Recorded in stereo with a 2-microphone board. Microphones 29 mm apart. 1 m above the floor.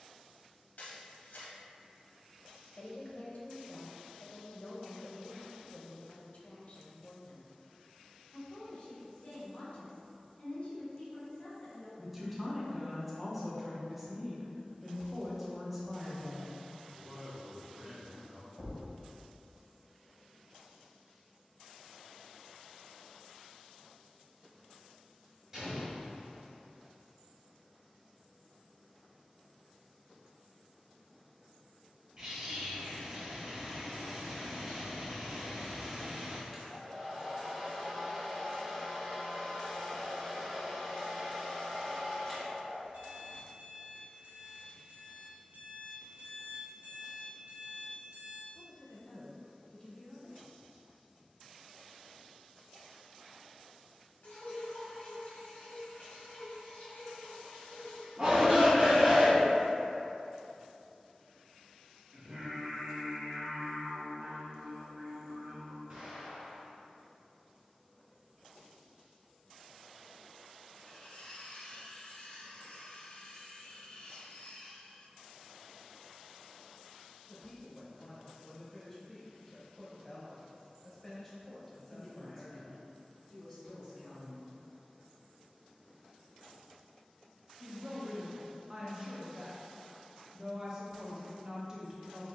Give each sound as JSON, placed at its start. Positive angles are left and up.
{"t": 0.8, "sound": "a camera shutter", "side_deg": 55, "distance_m": 0.9}
{"t": 2.8, "sound": "a woman speaking", "side_deg": 50, "distance_m": 0.7}
{"t": 8.3, "sound": "a woman speaking", "side_deg": 40, "distance_m": 1.0}
{"t": 12.0, "sound": "a woman speaking", "side_deg": 0, "distance_m": 0.7}
{"t": 16.9, "sound": "a man speaking", "side_deg": -15, "distance_m": 0.6}
{"t": 18.6, "sound": "a thud", "side_deg": 50, "distance_m": 2.0}
{"t": 25.5, "sound": "an explosion", "side_deg": -20, "distance_m": 1.6}
{"t": 32.2, "sound": "a bird", "side_deg": -30, "distance_m": 1.8}
{"t": 36.5, "sound": "a hair dryer", "side_deg": 0, "distance_m": 0.9}
{"t": 42.9, "sound": "an alarm clock", "side_deg": -55, "distance_m": 0.7}
{"t": 48.5, "sound": "a woman speaking", "side_deg": 30, "distance_m": 0.8}
{"t": 54.2, "sound": "dripping", "side_deg": 50, "distance_m": 1.4}
{"t": 58.2, "sound": "a shout", "side_deg": -25, "distance_m": 0.9}
{"t": 62.1, "sound": "singing", "side_deg": -50, "distance_m": 1.0}
{"t": 65.9, "sound": "an explosion", "side_deg": -50, "distance_m": 2.0}
{"t": 70.8, "sound": "cutlery clinking", "side_deg": 40, "distance_m": 0.6}
{"t": 77.3, "sound": "a woman speaking", "side_deg": 10, "distance_m": 0.8}
{"t": 81.9, "sound": "a woman speaking", "side_deg": -5, "distance_m": 1.8}
{"t": 87.6, "sound": "a woman speaking", "side_deg": -25, "distance_m": 0.5}